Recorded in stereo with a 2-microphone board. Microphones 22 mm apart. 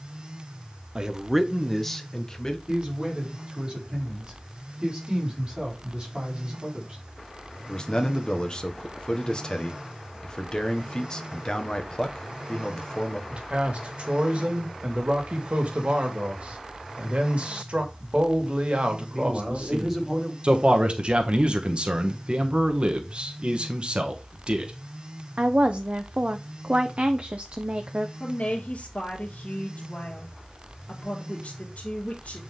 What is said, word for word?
I have written this and committed. He is wedded to his opinions. He esteems himself and despises others. There was none in the village so quick-footed as Teddy, and for daring feats and downright pluck, he held the foremost. Past Troezen and the rocky coast of Argos, and then struck boldly out across the sea. So far as the Japanese are concerned, the Emperor lives, is himself dead. I was, therefore, quite anxious to make her. From there he spied a huge whale, upon which the two witches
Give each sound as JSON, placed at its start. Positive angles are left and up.
{"t": 0.9, "sound": "a man speaking", "side_deg": -35, "distance_m": 0.6}
{"t": 2.7, "sound": "a man speaking", "side_deg": -35, "distance_m": 5.0}
{"t": 7.7, "sound": "a man speaking", "side_deg": 35, "distance_m": 1.5}
{"t": 13.3, "sound": "a man speaking", "side_deg": -55, "distance_m": 2.0}
{"t": 19.1, "sound": "a man speaking", "side_deg": -20, "distance_m": 4.5}
{"t": 20.4, "sound": "a man speaking", "side_deg": -45, "distance_m": 1.3}
{"t": 25.4, "sound": "a woman speaking", "side_deg": -50, "distance_m": 0.6}
{"t": 28.2, "sound": "a woman speaking", "side_deg": 75, "distance_m": 1.9}